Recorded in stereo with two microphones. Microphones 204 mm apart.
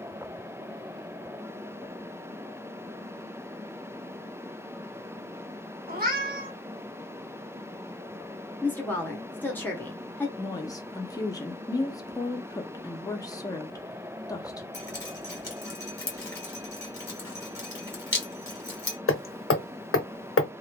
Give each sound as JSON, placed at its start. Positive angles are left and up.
{"t": 5.9, "sound": "a cat meowing", "side_deg": -45, "distance_m": 0.8}
{"t": 8.6, "sound": "a woman speaking", "side_deg": 10, "distance_m": 0.8}
{"t": 10.4, "sound": "a woman speaking", "side_deg": 15, "distance_m": 0.6}
{"t": 14.7, "sound": "dripping", "side_deg": 15, "distance_m": 1.7}
{"t": 19.1, "sound": "hammering", "side_deg": 85, "distance_m": 0.6}